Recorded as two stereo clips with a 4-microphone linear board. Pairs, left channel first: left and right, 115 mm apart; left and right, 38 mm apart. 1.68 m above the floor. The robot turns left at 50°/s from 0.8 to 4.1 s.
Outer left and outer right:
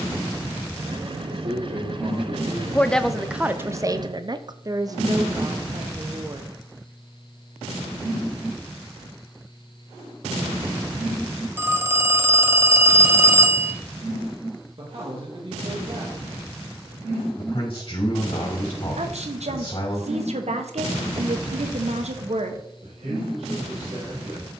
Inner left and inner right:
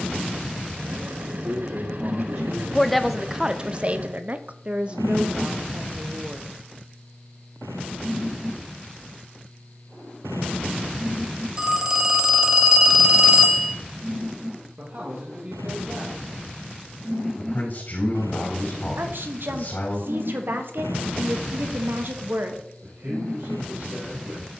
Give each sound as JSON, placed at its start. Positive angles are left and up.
{"t": 1.3, "sound": "a man speaking", "azimuth_deg": -120, "distance_m": 2.5}
{"t": 2.7, "sound": "a woman speaking", "azimuth_deg": 15, "distance_m": 0.6}
{"t": 4.7, "sound": "a woman speaking", "side_deg": -30, "distance_m": 0.9}
{"t": 11.6, "sound": "a phone ringing", "side_deg": -20, "distance_m": 1.0}
{"t": 14.8, "sound": "a man speaking", "side_deg": -50, "distance_m": 2.0}
{"t": 17.4, "sound": "a man speaking", "side_deg": 55, "distance_m": 4.5}
{"t": 19.0, "sound": "a woman speaking", "side_deg": -70, "distance_m": 1.2}
{"t": 22.8, "sound": "a man speaking", "side_deg": -55, "distance_m": 5.5}